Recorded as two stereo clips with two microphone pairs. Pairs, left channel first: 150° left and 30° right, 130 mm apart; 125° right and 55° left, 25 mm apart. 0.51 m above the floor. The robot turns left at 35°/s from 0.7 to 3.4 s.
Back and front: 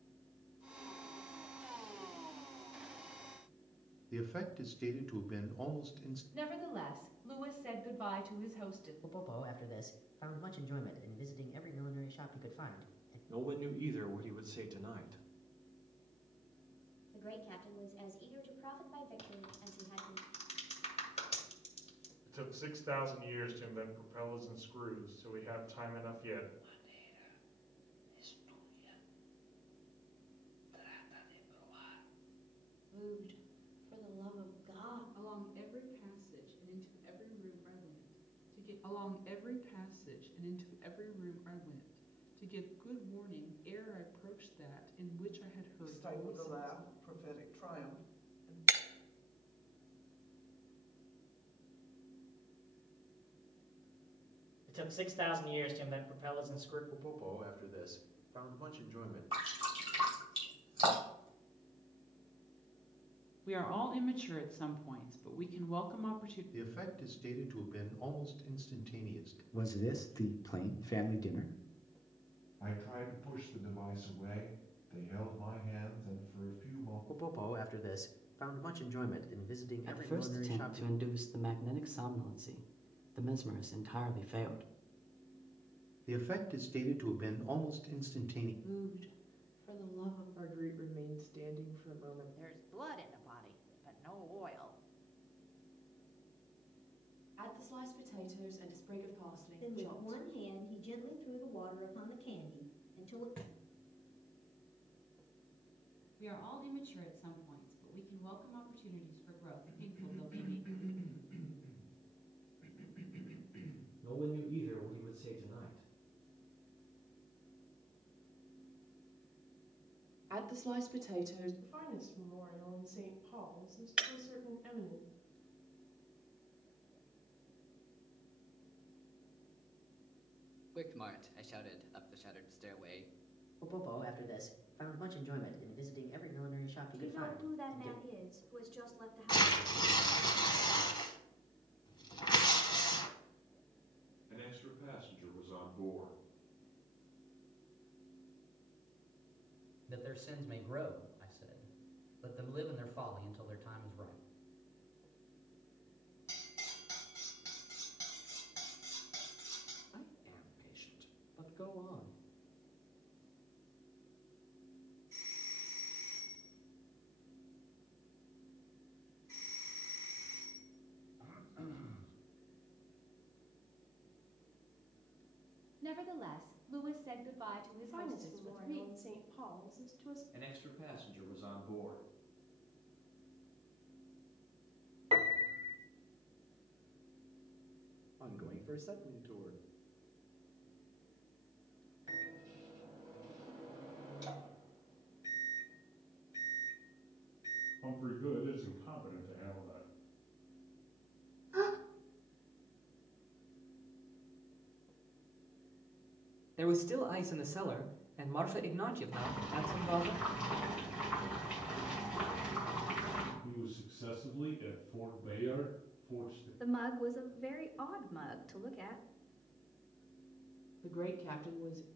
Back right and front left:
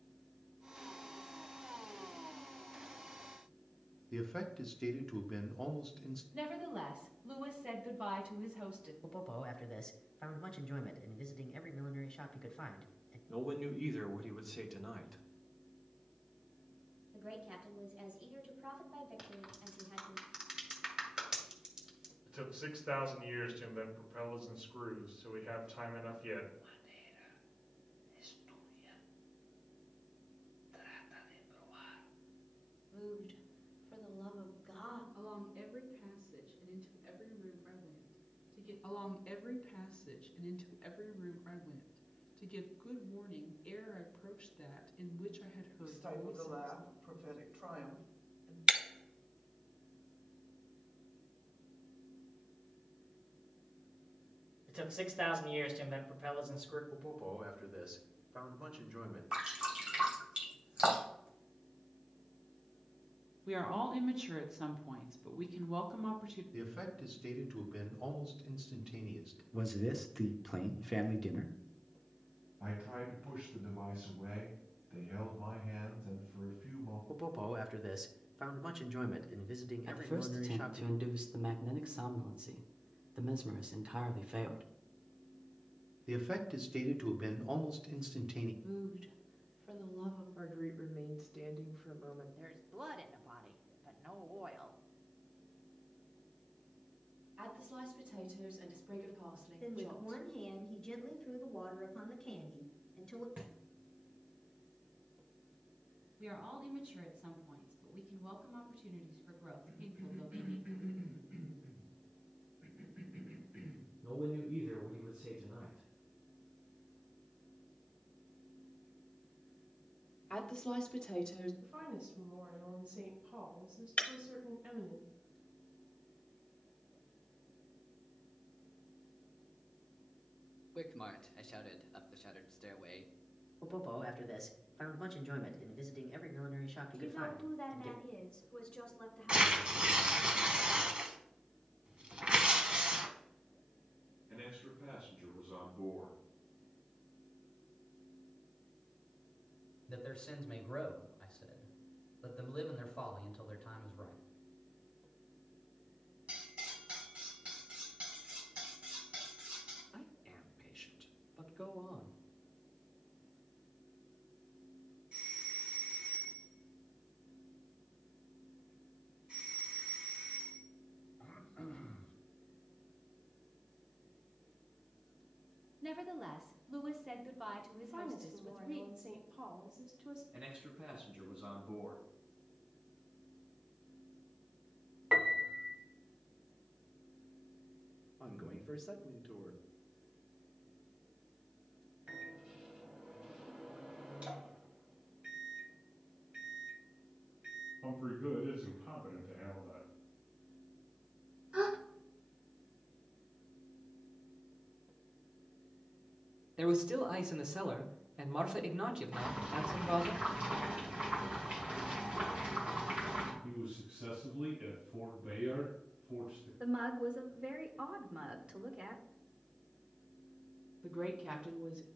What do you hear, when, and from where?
4.1 s a man speaking: 130° right, 0.7 m
6.3 s a woman speaking: 50° left, 2.5 m
9.0 s a man speaking: 165° right, 1.2 m
13.3 s a man speaking: 45° right, 1.1 m
17.1 s a woman speaking: 75° left, 2.5 m
19.2 s a crack: 120° left, 1.7 m
22.3 s a man speaking: 25° left, 2 m
26.6 s whispering: 15° left, 2.5 m
32.9 s a woman speaking: 55° right, 1.5 m
35.1 s a woman speaking: 40° left, 4 m
38.8 s a woman speaking: 135° right, 1.2 m
45.8 s a woman speaking: 70° left, 2 m
48.7 s breaking glass: 30° left, 0.5 m
54.7 s a man speaking: 20° left, 1.5 m
56.9 s a man speaking: 15° left, 1.8 m
59.3 s dripping: 10° left, 2.5 m
63.5 s a woman speaking: 85° left, 0.7 m
66.5 s a man speaking: 75° left, 1.5 m
69.5 s a man speaking: 155° left, 0.8 m
72.6 s a man speaking: 65° left, 3.5 m
77.1 s a man speaking: 120° left, 0.8 m
79.9 s a man speaking: 45° left, 0.9 m
86.1 s a man speaking: 30° left, 0.9 m
88.6 s a woman speaking: 105° left, 1.2 m
90.3 s a woman speaking: 15° right, 1.0 m
92.4 s a woman speaking: 65° left, 0.7 m
97.4 s a woman speaking: 40° left, 4 m
99.6 s a woman speaking: 165° left, 1.6 m
103.4 s a thud: 65° left, 3 m
106.2 s a woman speaking: 75° left, 2.5 m
109.7 s a cough: 60° left, 4 m
114.0 s a man speaking: 20° left, 4 m
120.3 s a woman speaking: 80° right, 1.3 m
121.6 s a woman speaking: 50° left, 2.5 m
124.0 s breaking glass: 110° right, 1.1 m
130.8 s a man speaking: 120° right, 0.7 m
133.6 s a man speaking: 150° left, 1.4 m
136.9 s a woman speaking: 125° right, 1.2 m
139.3 s tearing paper: 95° left, 0.9 m
144.3 s a man speaking: 45° left, 4 m
149.9 s a man speaking: 85° right, 1.7 m
156.3 s cutlery clinking: 80° left, 2.5 m
159.9 s a man speaking: 155° left, 1.1 m
165.1 s a doorbell: 35° left, 3.5 m
171.2 s throat clearing: 95° right, 1.3 m
175.8 s a woman speaking: 15° right, 0.7 m
177.8 s a woman speaking: 60° left, 0.9 m
180.3 s a man speaking: 45° left, 2 m
185.1 s a piano: straight ahead, 0.7 m
188.2 s a man speaking: 45° right, 1.0 m
192.1 s a microwave: 25° left, 2.5 m
197.8 s a man speaking: 20° left, 2.5 m
201.5 s a gasp: 40° left, 1.0 m
206.6 s a man speaking: 30° left, 1.0 m
209.1 s boiling: 50° left, 2.5 m
213.4 s a man speaking: 20° left, 3 m
216.6 s a woman speaking: 60° left, 1.0 m
220.8 s a woman speaking: 85° left, 1.3 m